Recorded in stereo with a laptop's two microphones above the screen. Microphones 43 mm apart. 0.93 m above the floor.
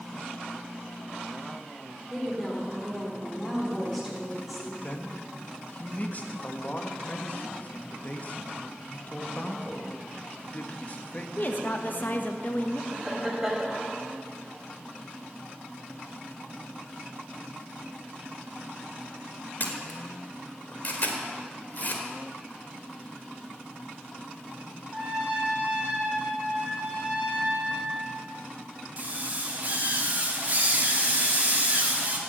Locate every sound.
2.1 s a woman speaking: 5° right (ahead or behind), 3.5 m
4.8 s a man speaking: 40° left (ahead or behind), 1.7 m
11.4 s a woman speaking: 50° left (ahead or behind), 1.1 m
12.9 s laughter: 10° right (ahead or behind), 4.5 m
19.6 s a camera shutter: 45° left (ahead or behind), 2 m
24.9 s a trumpet: 30° right (ahead or behind), 4 m
29.0 s a drill: 40° right (ahead or behind), 2.5 m